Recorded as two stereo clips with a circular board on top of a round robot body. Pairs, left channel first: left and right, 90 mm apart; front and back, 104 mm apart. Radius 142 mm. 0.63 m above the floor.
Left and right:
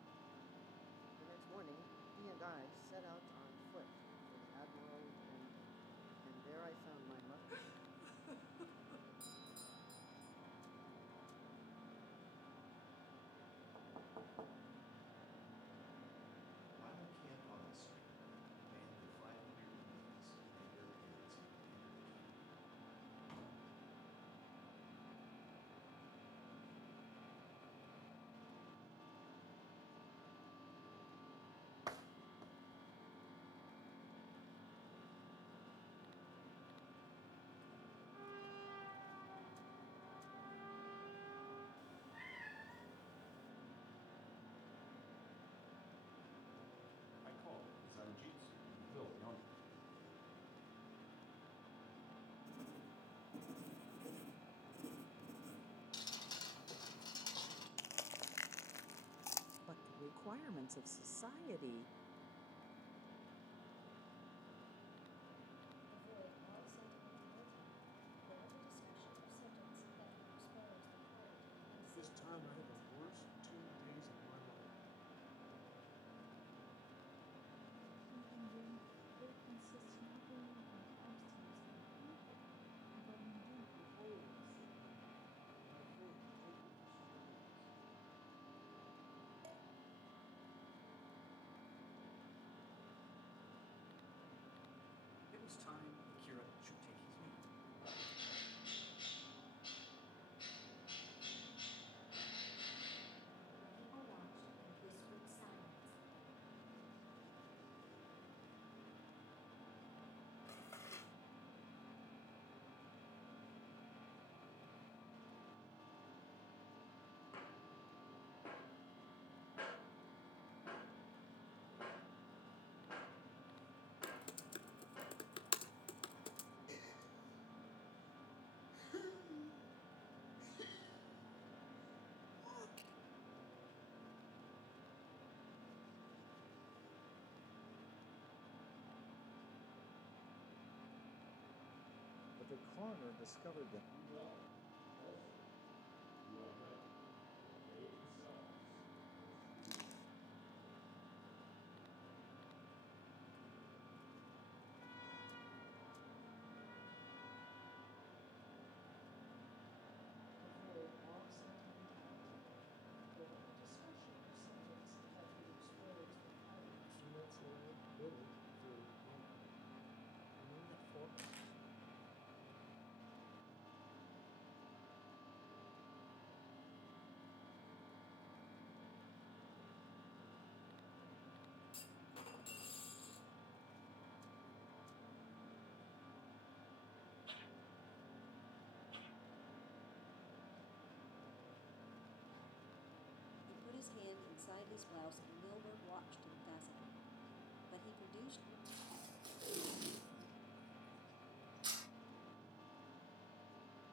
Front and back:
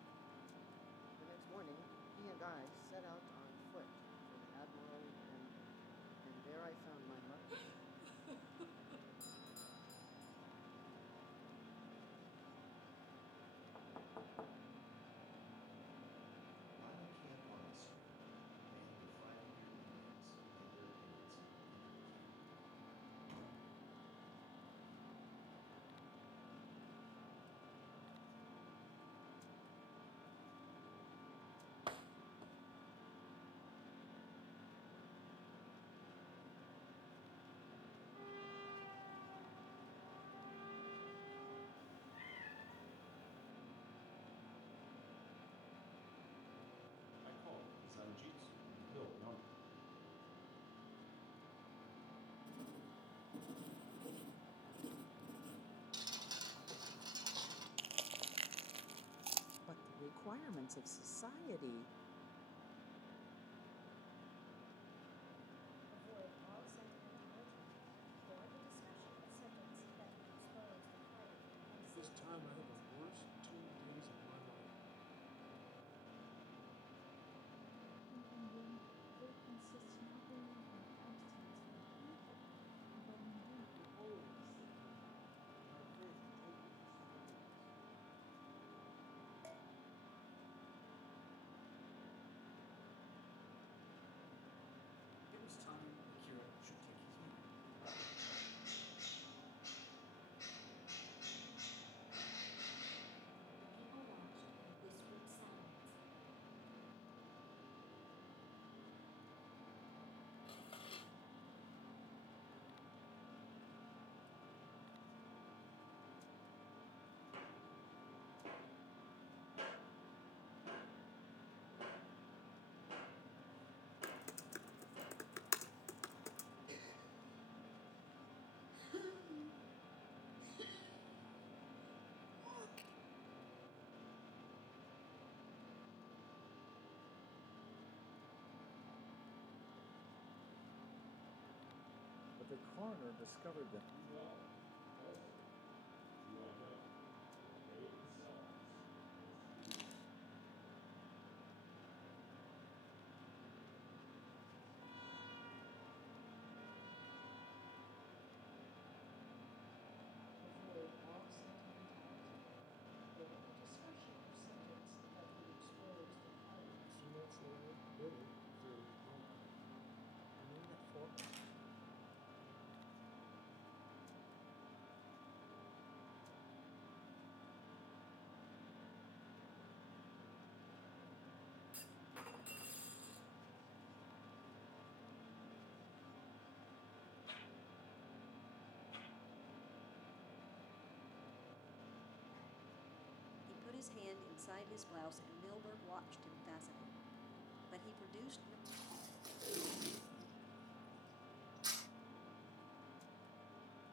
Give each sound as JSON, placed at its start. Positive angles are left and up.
{"t": 1.2, "sound": "a man speaking", "azimuth_deg": -50, "distance_m": 1.6}
{"t": 7.5, "sound": "a giggle", "azimuth_deg": 150, "distance_m": 3.0}
{"t": 9.2, "sound": "a doorbell", "azimuth_deg": -60, "distance_m": 5.5}
{"t": 13.8, "sound": "knocking", "azimuth_deg": -70, "distance_m": 1.9}
{"t": 16.7, "sound": "a man speaking", "azimuth_deg": 180, "distance_m": 8.5}
{"t": 23.3, "sound": "a door slam", "azimuth_deg": 175, "distance_m": 6.0}
{"t": 31.9, "sound": "a door slam", "azimuth_deg": -140, "distance_m": 1.1}
{"t": 38.1, "sound": "a trumpet", "azimuth_deg": -150, "distance_m": 9.0}
{"t": 41.8, "sound": "a cat meowing", "azimuth_deg": -5, "distance_m": 1.0}
{"t": 47.2, "sound": "a man speaking", "azimuth_deg": 160, "distance_m": 5.5}
{"t": 52.5, "sound": "writing", "azimuth_deg": -145, "distance_m": 2.5}
{"t": 55.9, "sound": "dripping", "azimuth_deg": 130, "distance_m": 2.5}
{"t": 57.8, "sound": "crushing", "azimuth_deg": 150, "distance_m": 0.5}
{"t": 59.7, "sound": "a woman speaking", "azimuth_deg": -45, "distance_m": 0.6}
{"t": 65.9, "sound": "a woman speaking", "azimuth_deg": 110, "distance_m": 3.5}
{"t": 71.8, "sound": "a man speaking", "azimuth_deg": 135, "distance_m": 2.0}
{"t": 78.1, "sound": "a woman speaking", "azimuth_deg": -50, "distance_m": 1.3}
{"t": 83.8, "sound": "a woman speaking", "azimuth_deg": -125, "distance_m": 2.5}
{"t": 89.4, "sound": "dishes clattering", "azimuth_deg": -110, "distance_m": 3.0}
{"t": 95.3, "sound": "a man speaking", "azimuth_deg": 5, "distance_m": 4.0}
{"t": 97.8, "sound": "a bird", "azimuth_deg": 60, "distance_m": 4.5}
{"t": 103.6, "sound": "a woman speaking", "azimuth_deg": 155, "distance_m": 9.0}
{"t": 110.5, "sound": "dishes clattering", "azimuth_deg": 30, "distance_m": 1.3}
{"t": 117.3, "sound": "footsteps", "azimuth_deg": 150, "distance_m": 4.5}
{"t": 124.0, "sound": "typing on a keyboard", "azimuth_deg": 65, "distance_m": 1.2}
{"t": 126.7, "sound": "a gasp", "azimuth_deg": 140, "distance_m": 3.0}
{"t": 132.8, "sound": "a finger snap", "azimuth_deg": -80, "distance_m": 7.5}
{"t": 142.4, "sound": "a man speaking", "azimuth_deg": 120, "distance_m": 1.1}
{"t": 143.9, "sound": "a man speaking", "azimuth_deg": -155, "distance_m": 9.5}
{"t": 149.6, "sound": "crushing", "azimuth_deg": 30, "distance_m": 1.7}
{"t": 154.8, "sound": "a trumpet", "azimuth_deg": 155, "distance_m": 4.5}
{"t": 160.4, "sound": "a woman speaking", "azimuth_deg": -135, "distance_m": 6.0}
{"t": 166.8, "sound": "a man speaking", "azimuth_deg": 130, "distance_m": 2.5}
{"t": 171.2, "sound": "a camera shutter", "azimuth_deg": -165, "distance_m": 3.5}
{"t": 181.7, "sound": "a clunk", "azimuth_deg": 105, "distance_m": 2.0}
{"t": 187.3, "sound": "a whoosh", "azimuth_deg": -60, "distance_m": 8.0}
{"t": 193.5, "sound": "a woman speaking", "azimuth_deg": 95, "distance_m": 2.5}
{"t": 198.7, "sound": "tape being pulled", "azimuth_deg": -130, "distance_m": 8.0}